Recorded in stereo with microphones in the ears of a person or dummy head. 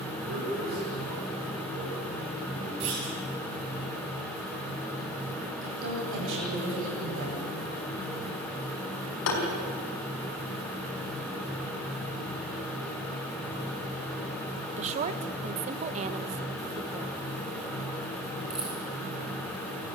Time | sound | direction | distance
0.2 | a man speaking | 65° right (ahead or behind) | 7.5 m
2.8 | a clunk | 35° right (ahead or behind) | 7.5 m
5.6 | a woman speaking | 65° right (ahead or behind) | 9.5 m
9.3 | tapping | 70° left (ahead or behind) | 4.5 m
14.8 | a woman speaking | 40° right (ahead or behind) | 1.6 m
18.5 | a dropped coin | 5° right (ahead or behind) | 5.5 m